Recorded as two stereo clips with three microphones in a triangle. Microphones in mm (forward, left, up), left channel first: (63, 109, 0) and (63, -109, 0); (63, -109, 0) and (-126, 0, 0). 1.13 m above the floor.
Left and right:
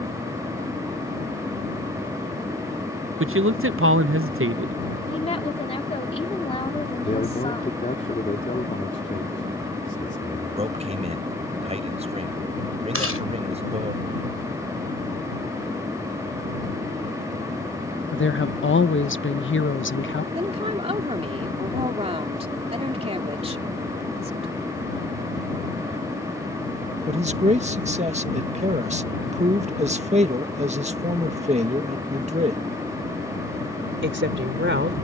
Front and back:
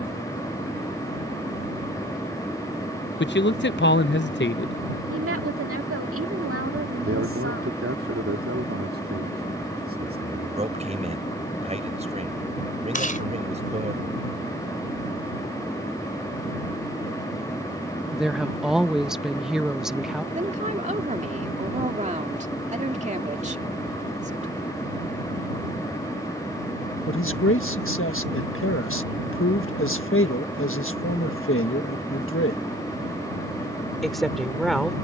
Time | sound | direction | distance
3.2 | a man speaking | 70° right | ?
5.1 | a woman speaking | 155° left | ?
7.0 | a man speaking | 145° left | ?
10.5 | a man speaking | 150° right | ?
12.9 | chewing | 85° right | ?
18.1 | a woman speaking | 65° left | ?
20.3 | a woman speaking | 150° right | ?
27.1 | a man speaking | 30° right | ?
34.0 | a woman speaking | 120° right | ?